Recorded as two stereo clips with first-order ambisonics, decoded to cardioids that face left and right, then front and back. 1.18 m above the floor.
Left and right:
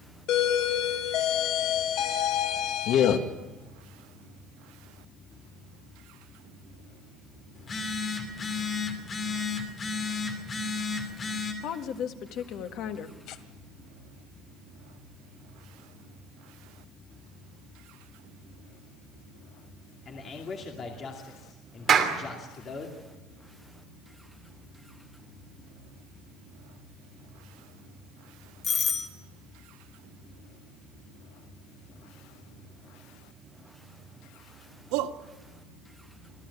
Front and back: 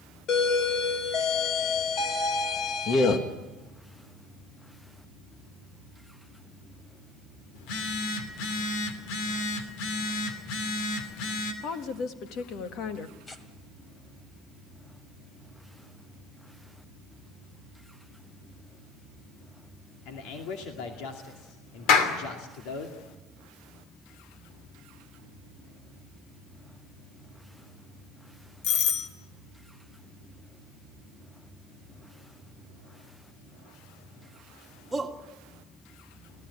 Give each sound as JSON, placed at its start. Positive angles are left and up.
{"t": 0.3, "sound": "a doorbell", "azimuth_deg": 55, "distance_m": 1.9}
{"t": 7.5, "sound": "a phone buzzing", "azimuth_deg": 20, "distance_m": 2.5}
{"t": 11.6, "sound": "a woman speaking", "azimuth_deg": 45, "distance_m": 1.8}
{"t": 13.3, "sound": "tearing paper", "azimuth_deg": 75, "distance_m": 1.5}
{"t": 20.1, "sound": "a man speaking", "azimuth_deg": 25, "distance_m": 2.5}
{"t": 21.9, "sound": "a clap", "azimuth_deg": -30, "distance_m": 3.0}
{"t": 28.6, "sound": "a doorbell", "azimuth_deg": 25, "distance_m": 1.9}
{"t": 34.9, "sound": "a shout", "azimuth_deg": -105, "distance_m": 1.9}